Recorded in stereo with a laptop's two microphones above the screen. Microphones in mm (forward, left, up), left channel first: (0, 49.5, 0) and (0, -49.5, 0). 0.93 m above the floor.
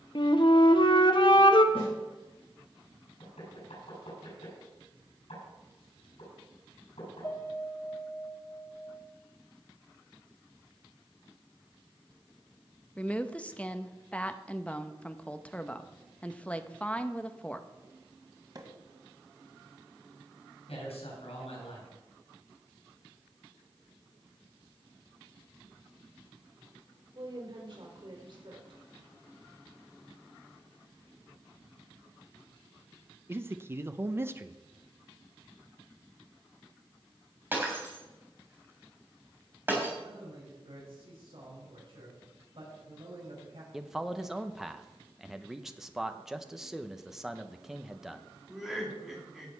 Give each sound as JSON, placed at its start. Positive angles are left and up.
{"t": 0.1, "sound": "a flute", "side_deg": 55, "distance_m": 1.0}
{"t": 1.8, "sound": "a snare drum", "side_deg": 65, "distance_m": 7.0}
{"t": 3.2, "sound": "knocking", "side_deg": 80, "distance_m": 6.5}
{"t": 7.2, "sound": "a piano", "side_deg": 25, "distance_m": 2.0}
{"t": 13.0, "sound": "a woman speaking", "side_deg": 15, "distance_m": 0.6}
{"t": 18.6, "sound": "a pop", "side_deg": -45, "distance_m": 1.8}
{"t": 20.7, "sound": "a man speaking", "side_deg": 85, "distance_m": 5.5}
{"t": 27.1, "sound": "a woman speaking", "side_deg": -55, "distance_m": 4.0}
{"t": 33.3, "sound": "a man speaking", "side_deg": -25, "distance_m": 0.6}
{"t": 37.5, "sound": "breaking glass", "side_deg": -20, "distance_m": 3.0}
{"t": 40.0, "sound": "a man speaking", "side_deg": -65, "distance_m": 6.0}
{"t": 43.7, "sound": "a man speaking", "side_deg": -5, "distance_m": 0.7}
{"t": 48.5, "sound": "laughter", "side_deg": -5, "distance_m": 2.0}